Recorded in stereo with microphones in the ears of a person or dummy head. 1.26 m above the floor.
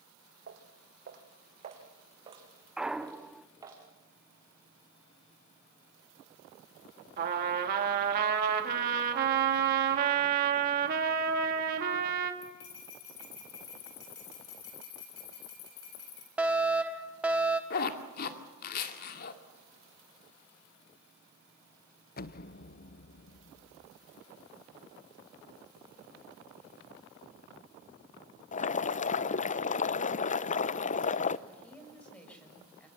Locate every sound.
0.5 s footsteps: 60° right (ahead or behind), 3 m; by 3.8 s 20° right (ahead or behind), 6 m
2.8 s a clunk: centre (ahead or behind), 0.7 m
7.2 s a trumpet: 55° right (ahead or behind), 2.5 m
12.4 s cutlery clinking: 85° left, 5 m
16.4 s a fire alarm: centre (ahead or behind), 1.3 m
17.7 s a zipper: 55° left (ahead or behind), 2 m
22.2 s an explosion: 50° left (ahead or behind), 0.8 m
28.5 s boiling: 45° left (ahead or behind), 0.7 m
31.5 s a woman speaking: 5° left (ahead or behind), 6 m